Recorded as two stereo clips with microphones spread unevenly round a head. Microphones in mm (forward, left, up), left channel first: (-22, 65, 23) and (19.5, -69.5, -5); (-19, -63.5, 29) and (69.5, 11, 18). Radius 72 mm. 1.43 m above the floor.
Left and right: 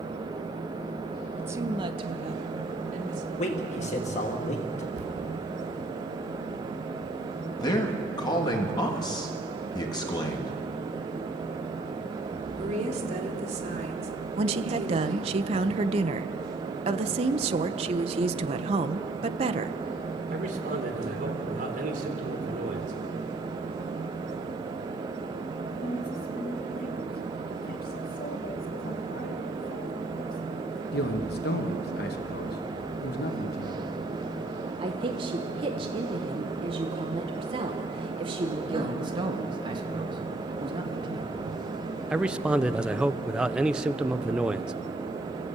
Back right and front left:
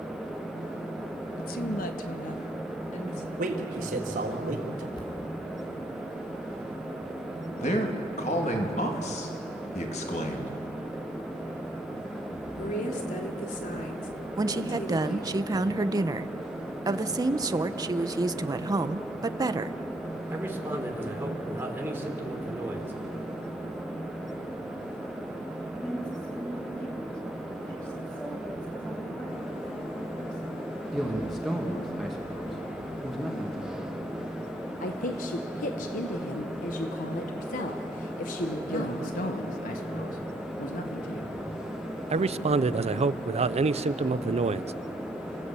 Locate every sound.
1.4 s a woman speaking: 155° right, 1.3 m; by 3.3 s 110° right, 3.5 m
3.4 s a man speaking: 60° left, 3 m
5.0 s a thud: 90° right, 6 m
7.6 s a man speaking: 175° left, 2 m
12.6 s a woman speaking: 120° right, 3 m
14.4 s a woman speaking: 20° right, 1.0 m
20.3 s a man speaking: 35° right, 4 m
25.7 s a woman speaking: 140° left, 3.5 m
30.9 s a man speaking: 130° left, 1.9 m
34.8 s a woman speaking: 130° right, 1.3 m
38.7 s a man speaking: 135° right, 2.5 m
42.1 s a man speaking: 10° left, 0.7 m